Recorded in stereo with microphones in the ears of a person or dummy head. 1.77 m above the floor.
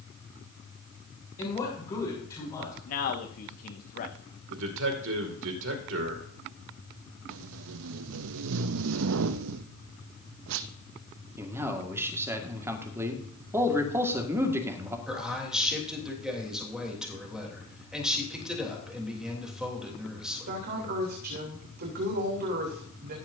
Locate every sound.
1.4 s a man speaking: 25° left (ahead or behind), 5 m; by 2.8 s 20° left (ahead or behind), 5.5 m
2.9 s a man speaking: 45° left (ahead or behind), 1.3 m
4.5 s a man speaking: 75° right (ahead or behind), 2 m
7.3 s tape being pulled: 65° right (ahead or behind), 0.5 m
11.4 s a man speaking: 20° right (ahead or behind), 1.7 m
15.1 s a man speaking: 10° right (ahead or behind), 3 m
20.5 s a woman speaking: 50° right (ahead or behind), 3 m